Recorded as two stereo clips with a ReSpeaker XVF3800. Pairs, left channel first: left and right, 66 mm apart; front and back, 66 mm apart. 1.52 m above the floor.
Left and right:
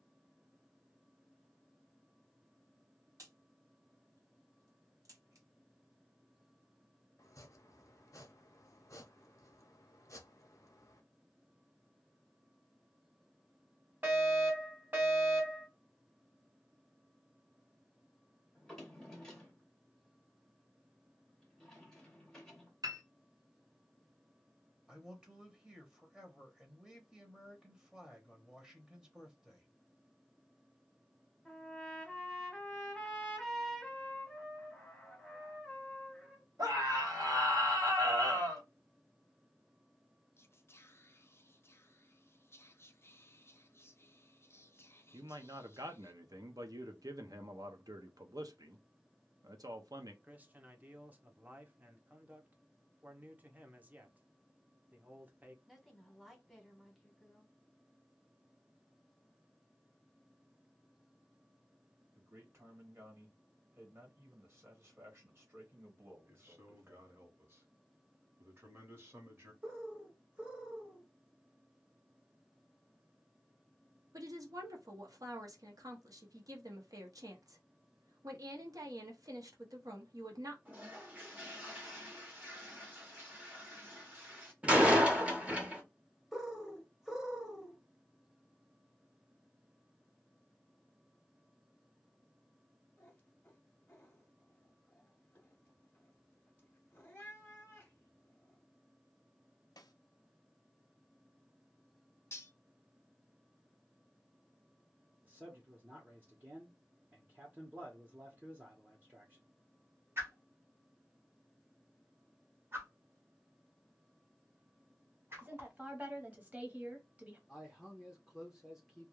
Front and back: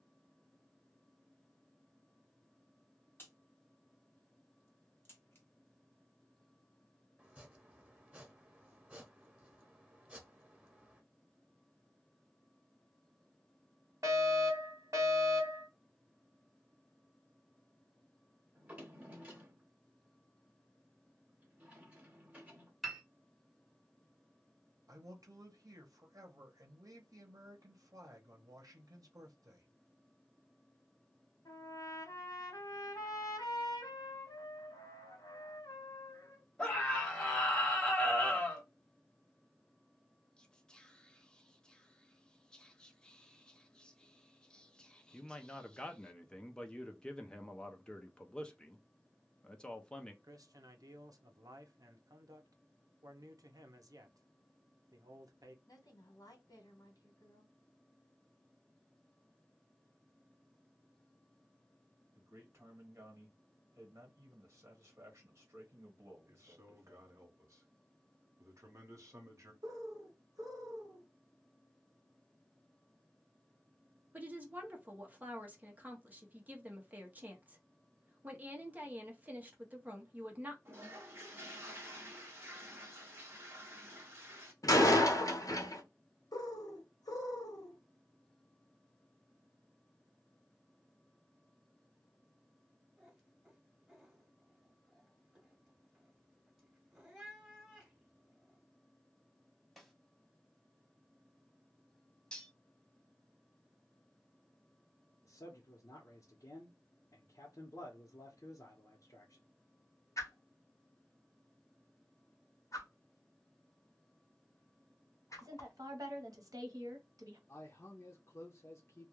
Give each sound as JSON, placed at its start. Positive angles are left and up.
{"t": 3.2, "sound": "a crack", "azimuth_deg": -60, "distance_m": 1.3}
{"t": 7.2, "sound": "chopping", "azimuth_deg": 110, "distance_m": 0.6}
{"t": 14.0, "sound": "a fire alarm", "azimuth_deg": -145, "distance_m": 1.5}
{"t": 18.6, "sound": "a drawer", "azimuth_deg": 160, "distance_m": 1.1}
{"t": 22.8, "sound": "a piano", "azimuth_deg": -90, "distance_m": 0.7}
{"t": 24.9, "sound": "a man speaking", "azimuth_deg": -165, "distance_m": 0.8}
{"t": 31.4, "sound": "a trumpet", "azimuth_deg": 5, "distance_m": 0.9}
{"t": 36.6, "sound": "a scream", "azimuth_deg": -80, "distance_m": 1.6}
{"t": 40.4, "sound": "whispering", "azimuth_deg": 70, "distance_m": 0.6}
{"t": 45.1, "sound": "a man speaking", "azimuth_deg": -75, "distance_m": 0.6}
{"t": 50.2, "sound": "a man speaking", "azimuth_deg": -155, "distance_m": 0.6}
{"t": 55.7, "sound": "a woman speaking", "azimuth_deg": -5, "distance_m": 1.1}
{"t": 62.1, "sound": "a man speaking", "azimuth_deg": -135, "distance_m": 1.4}
{"t": 66.3, "sound": "a man speaking", "azimuth_deg": -140, "distance_m": 1.2}
{"t": 69.6, "sound": "a bird", "azimuth_deg": -155, "distance_m": 1.0}
{"t": 74.1, "sound": "a woman speaking", "azimuth_deg": -115, "distance_m": 0.9}
{"t": 80.7, "sound": "a toilet flushing", "azimuth_deg": -145, "distance_m": 1.0}
{"t": 84.6, "sound": "a door slam", "azimuth_deg": -20, "distance_m": 0.8}
{"t": 86.3, "sound": "a bird", "azimuth_deg": -5, "distance_m": 0.8}
{"t": 93.0, "sound": "a cat meowing", "azimuth_deg": 115, "distance_m": 1.2}
{"t": 99.8, "sound": "a snare drum", "azimuth_deg": 90, "distance_m": 0.6}
{"t": 102.3, "sound": "cutlery clinking", "azimuth_deg": 75, "distance_m": 0.7}
{"t": 105.2, "sound": "a man speaking", "azimuth_deg": -30, "distance_m": 0.9}
{"t": 110.2, "sound": "a whoosh", "azimuth_deg": -40, "distance_m": 1.0}
{"t": 115.4, "sound": "a woman speaking", "azimuth_deg": -155, "distance_m": 1.0}
{"t": 117.5, "sound": "a man speaking", "azimuth_deg": -5, "distance_m": 0.6}